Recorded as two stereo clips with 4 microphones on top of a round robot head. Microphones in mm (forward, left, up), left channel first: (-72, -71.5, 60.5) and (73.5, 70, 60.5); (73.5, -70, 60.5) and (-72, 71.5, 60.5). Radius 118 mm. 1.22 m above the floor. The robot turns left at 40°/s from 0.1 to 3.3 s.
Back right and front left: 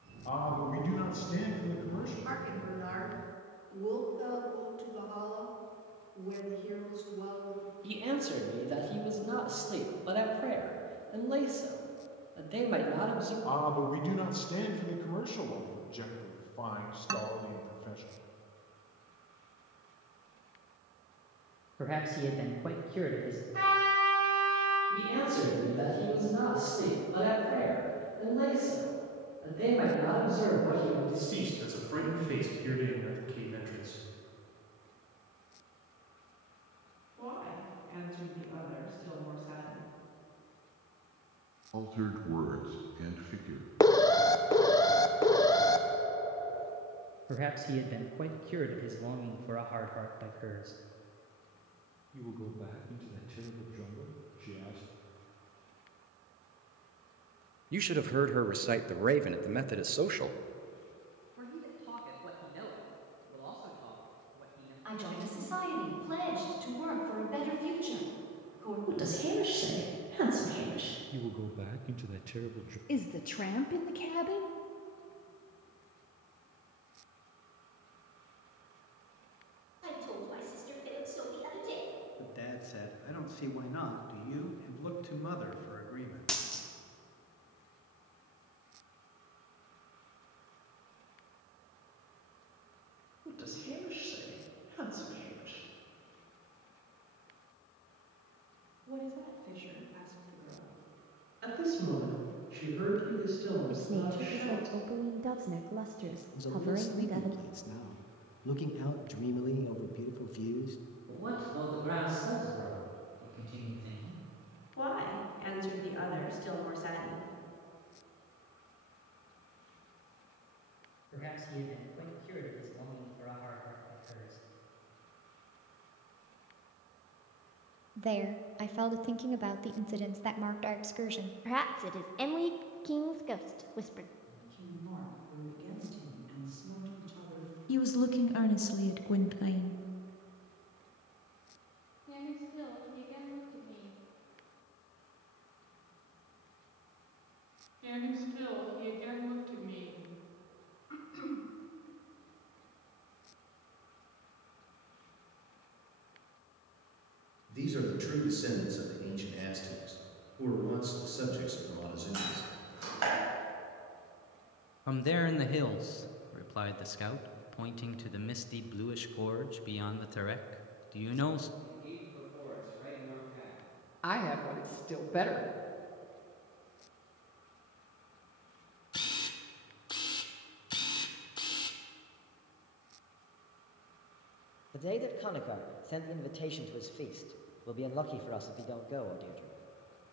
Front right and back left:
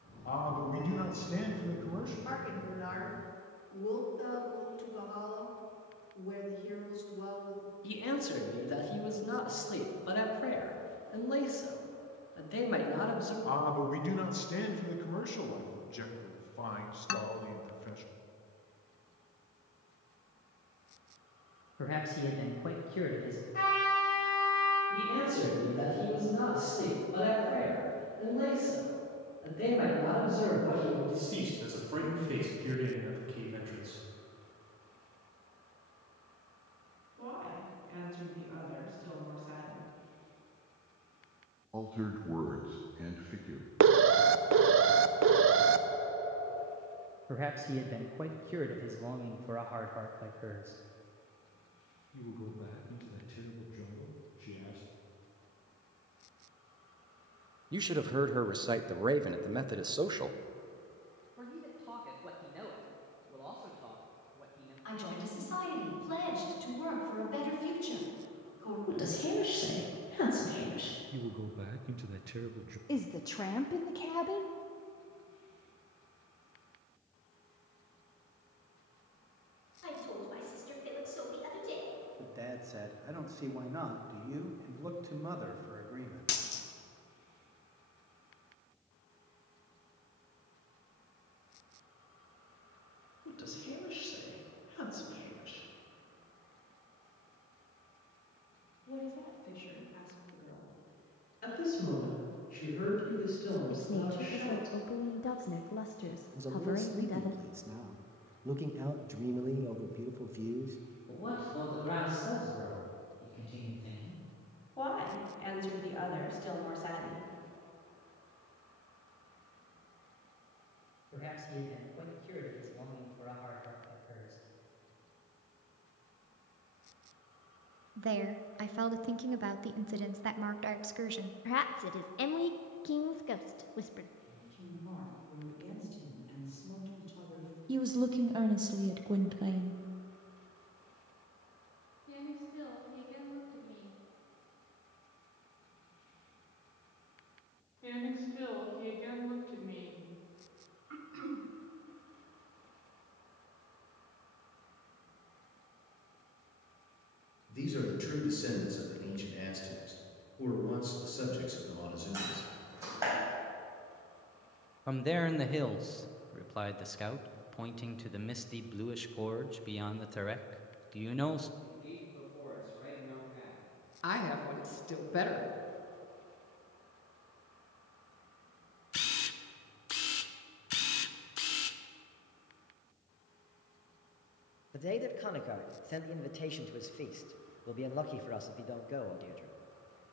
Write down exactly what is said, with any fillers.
Ah, but we do not stand for the coercion. Hearken, Bernard. Wilt thou go to Valhalla, where the heroes dwell? He answered me that he was not asleep, but at prayer, and lay so, that they might not observe Ah, him. but we do not stand for the commercial life, objected the fine, scholarly, and professional. Perhaps he had been quite cured of his. He answered me that he was not asleep, but at prayer, and lay so, that they might not observe what he was. He ceased as a frightened face peered in at the cave entrance. "Why?" answered the other, still more saddened. Altered words and figure. Perhaps he had been quite cured of his longing for a hard heart like hers. "You will go back into that terrible jungle?" she asked. You should have heard her recite the Raven at the Methodist social. For he that talketh what he knoweth will also talk what he knoweth. I joined a society pledged to work for a better future. For what does Hamish say? Handsome Hamish. "You will go back into that terrible jungle." Is the tramp in the cabin? I told my sister Philip so the other day. But Dad said, I don't see why not, do you? And looked to Mother for agreement. What does Hamish say? Handsome Hamish. "What is that, Fisher?" asked the girl. At this moment, she heard through the stillness its not nature a shout. Is like opaline duck's neck lustres, hovering in heaven. Place now, looking out dreamily over beautiful views. What though the grass does grow? He continued thinking. "Why?" answered the other, still more saddened. Perhaps he had been quite cured of his longing for a hard heart like hers. There, I fell to thinking about the incidents that marked our excursion. Perhaps it is Emily King's ghost, whispered. King Mark rode against him and smote each other. He was looking earnestly at Gwynplaine. Hamish stilled, and he again looked at me. Hamish stilled, he again looked at me. These are the true descendants of the ancient Aztecs, who were once the subjects of the Montezumas. From there in the hills, replied the scout, pointing to the misty bluish gorge beyond the Terek. Do you know? A gate before us, right in our path. I have one still better. The day that Connachar sent the invitation to his feast will be unlucky for us if we don't go, O Deirdre.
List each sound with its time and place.
0.2 s a man speaking: 85° right, 1.7 m; by 2.1 s 160° right, 1.7 m
2.2 s a woman speaking: 30° left, 3 m; by 7.7 s 15° right, 3 m
7.8 s a man speaking: 20° right, 1.9 m
13.4 s a man speaking: 70° right, 1.7 m
17.1 s a man speaking: 30° right, 0.7 m
21.8 s a man speaking: 40° right, 1.1 m
23.5 s a trumpet: 5° left, 4.5 m
24.9 s a man speaking: 5° left, 4 m
31.1 s a man speaking: 75° left, 2.5 m
37.2 s a woman speaking: 110° left, 4.5 m
41.7 s a man speaking: 55° left, 0.8 m
43.8 s an alarm: 150° left, 0.6 m
47.3 s a man speaking: 60° left, 0.8 m
52.1 s a man speaking: 40° right, 1.3 m
57.7 s a man speaking: 75° left, 0.7 m
61.4 s a man speaking: 55° left, 1.6 m
64.8 s a woman speaking: 40° right, 4.5 m
68.9 s a woman speaking: straight ahead, 1.5 m
71.1 s a man speaking: 100° left, 0.6 m
72.9 s a woman speaking: 110° right, 0.7 m
79.8 s a woman speaking: 20° right, 5 m
82.2 s a man speaking: 150° right, 1.2 m
86.3 s a dropped coin: 50° right, 0.9 m
93.2 s a woman speaking: 35° right, 3 m
98.9 s a woman speaking: straight ahead, 3 m
101.4 s a woman speaking: 5° left, 3.5 m
103.7 s a woman speaking: 10° right, 0.6 m
106.3 s a man speaking: 145° right, 0.9 m
111.1 s a man speaking: 20° left, 2.5 m
114.8 s a woman speaking: 110° right, 3.5 m
121.1 s a man speaking: 105° right, 5 m
128.0 s a woman speaking: 105° left, 0.6 m
131.4 s a woman speaking: 50° right, 0.5 m
134.3 s a woman speaking: 15° left, 4 m
137.7 s a woman speaking: 155° right, 0.6 m
142.1 s a woman speaking: 65° right, 1.9 m
147.8 s a woman speaking: 35° left, 3 m
150.9 s throat clearing: 155° left, 1.5 m
157.5 s a man speaking: straight ahead, 3.5 m
162.1 s a door slam: 60° left, 4.5 m
164.9 s a man speaking: 130° right, 0.6 m
171.6 s a man speaking: 10° right, 6 m
174.0 s a woman speaking: 55° right, 1.5 m
178.9 s a camera shutter: 65° right, 0.6 m
184.7 s a man speaking: 80° right, 0.9 m